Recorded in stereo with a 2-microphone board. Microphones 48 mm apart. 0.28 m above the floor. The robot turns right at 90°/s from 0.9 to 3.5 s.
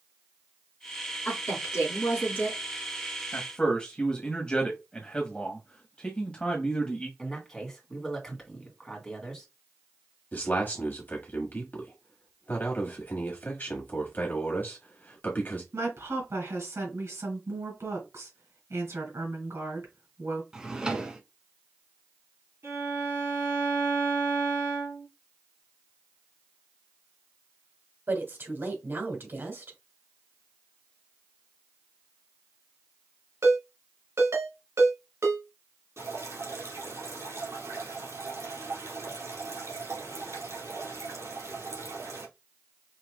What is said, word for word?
affecting, wasn't it? At first, he was energetic and headlong, taking time neither to eat. In that case, we will accompany you, cried the others. This last news affected him deeply, not out of any affection for Phaedorus, but because... My papa has sent me some more books, answered Ermengarde, woke. But it's too late now to guest.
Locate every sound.
1.2 s a woman speaking: 35° left, 3 m; by 2.6 s 155° left, 3 m
3.3 s a man speaking: 30° left (ahead or behind), 1.3 m; by 7.1 s 20° left (ahead or behind), 1.3 m
7.2 s a man speaking: 10° left (ahead or behind), 2.5 m
10.3 s a man speaking: 35° left (ahead or behind), 1.3 m
15.7 s a woman speaking: 65° right (ahead or behind), 3 m
20.5 s a drawer: 15° right (ahead or behind), 1.0 m
22.6 s a violin: 60° right (ahead or behind), 3.5 m
28.1 s a woman speaking: 45° right (ahead or behind), 1.5 m
33.4 s a ringtone: 70° right (ahead or behind), 2 m
36.0 s dripping: 75° right (ahead or behind), 2 m